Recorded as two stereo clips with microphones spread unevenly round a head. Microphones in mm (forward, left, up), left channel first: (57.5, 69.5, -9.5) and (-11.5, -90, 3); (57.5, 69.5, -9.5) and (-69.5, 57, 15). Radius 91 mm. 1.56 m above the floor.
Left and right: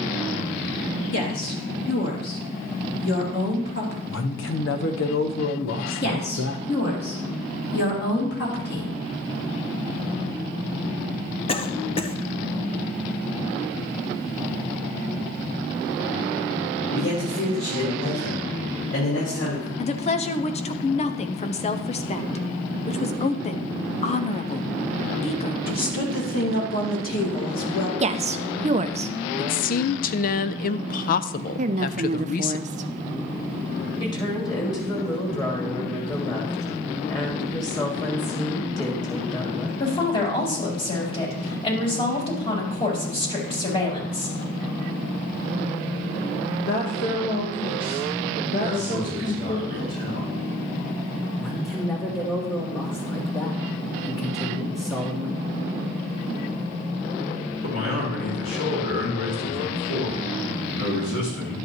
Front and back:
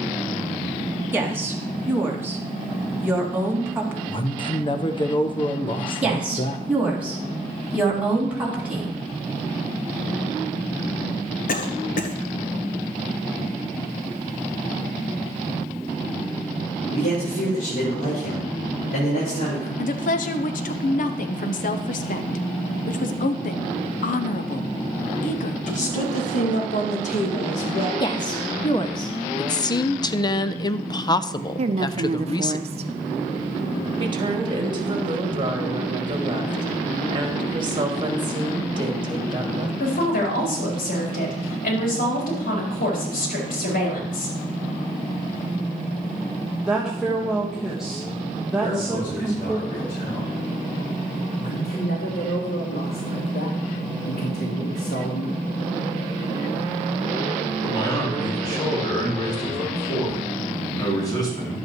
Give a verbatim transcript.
Yes, yours. Your own property. One can never get over a loss. Yes, like that. Yours. Your own property. Began to fear that she didn't like him. And the next time... And a pleasure which took nothing from self-respect, which was open, honorable, eager. He stood the thing up on the table as well. Yes, yours. It seemed to Nan impossible after the recent... He turned into the little drawing room at the left, and herself unseen did take that one. Her father also observed it, and resolved upon a course of strict surveillance. That farewell kiss, that so important. One can never get over a loss like that, he continued solemnly. Put my arm beneath his shoulder and raised it up forward. I resisted.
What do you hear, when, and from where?
1.1 s a woman speaking: 110° left, 2.5 m
4.1 s a man speaking: 55° left, 1.0 m
6.0 s a woman speaking: 105° left, 3 m
11.5 s a cough: 10° left, 1.2 m
16.9 s a man speaking: 30° left, 6.5 m
19.8 s a woman speaking: 15° left, 0.7 m
25.7 s a woman speaking: 30° left, 2 m
28.0 s a woman speaking: 65° right, 0.7 m
29.4 s a woman speaking: 65° left, 0.5 m
31.6 s a woman speaking: 155° right, 0.5 m
34.0 s a woman speaking: 135° left, 2.5 m
39.8 s a woman speaking: 5° left, 4 m
46.6 s a woman speaking: 100° left, 1.7 m
48.6 s a man speaking: 20° left, 6 m
51.4 s a man speaking: 5° right, 2.5 m
57.6 s a man speaking: 65° left, 5 m